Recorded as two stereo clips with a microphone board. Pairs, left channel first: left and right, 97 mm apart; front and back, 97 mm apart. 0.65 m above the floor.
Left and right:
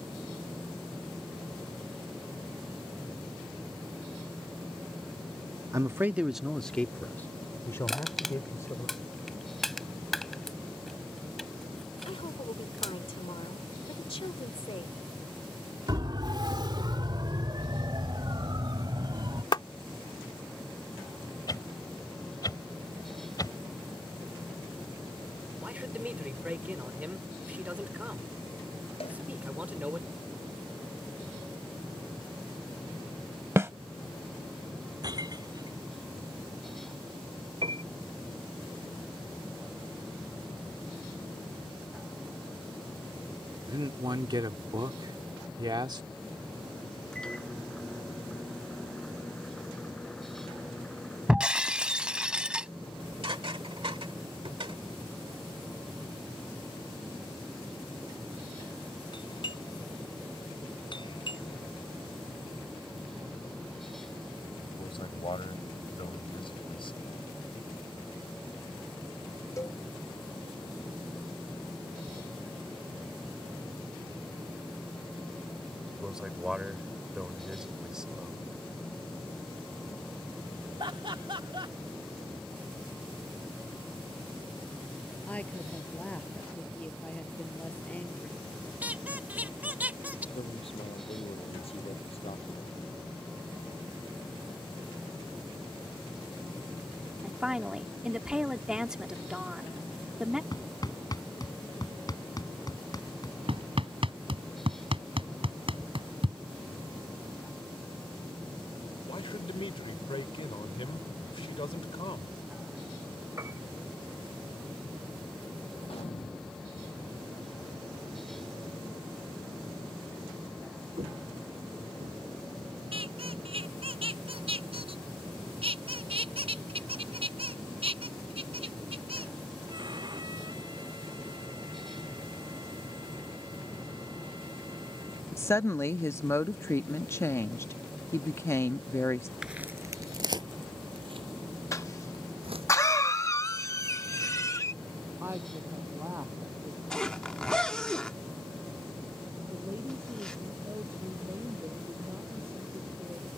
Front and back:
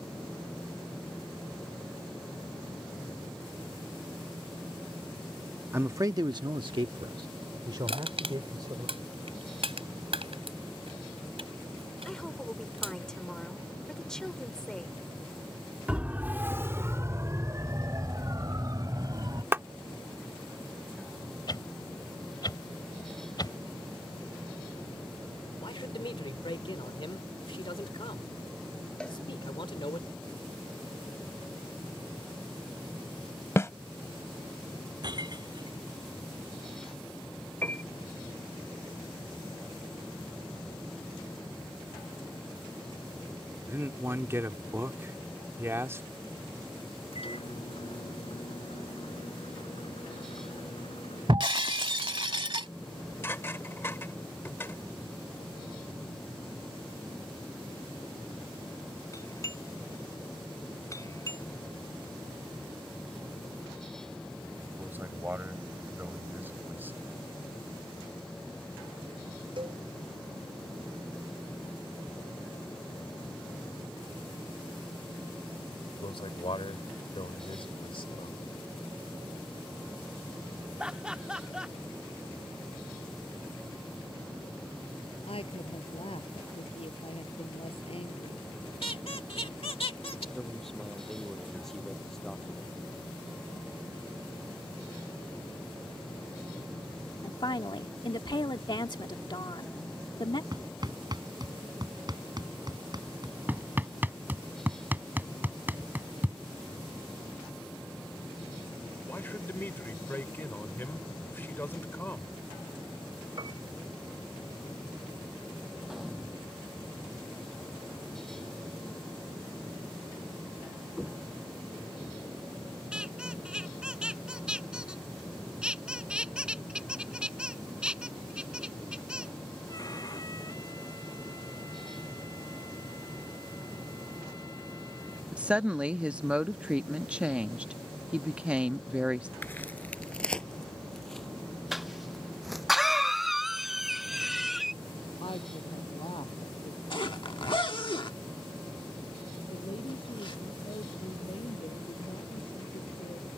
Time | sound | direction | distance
5.7 | a man speaking | 125° right | ?
7.9 | crushing | 175° left | ?
12.1 | a woman speaking | 85° left | ?
15.9 | a siren | 105° right | ?
19.5 | a clap | 115° left | ?
21.5 | a whoosh | 40° left | ?
25.6 | a man speaking | 20° right | ?
29.0 | a cowbell | 80° left | ?
33.6 | a snare drum | 40° right | ?
35.0 | breaking glass | 135° right | ?
37.6 | a piano | 70° right | ?
43.7 | a man speaking | 120° right | ?
47.1 | a microwave | 10° left | ?
51.3 | breaking glass | 170° right | ?
52.8 | dishes clattering | 65° right | ?
59.1 | a doorbell | 55° left | ?
64.8 | a man speaking | 110° left | ?
69.6 | a cowbell | 150° left | ?
76.0 | a man speaking | 5° right | ?
80.8 | laughter | 100° right | ?
85.3 | a woman speaking | 15° left | ?
88.8 | a squeak | 15° right | ?
90.3 | a man speaking | 85° left | ?
97.2 | a woman speaking | 10° right | ?
100.5 | hammering | 135° left | ?
103.5 | hammering | 110° right | ?
109.1 | a man speaking | 70° left | ?
113.4 | a piano | 150° right | ?
115.8 | a gunshot | 95° left | ?
121.0 | footsteps | 95° right | ?
122.9 | a squeak | 100° right | ?
129.7 | a violin | 50° right | ?
135.3 | a woman speaking | 115° left | ?
139.4 | footsteps | 20° right | ?
141.7 | a cough | 95° left | ?
145.2 | a woman speaking | 25° right | ?
146.9 | a zipper | 10° left | ?
149.5 | a woman speaking | 25° right | ?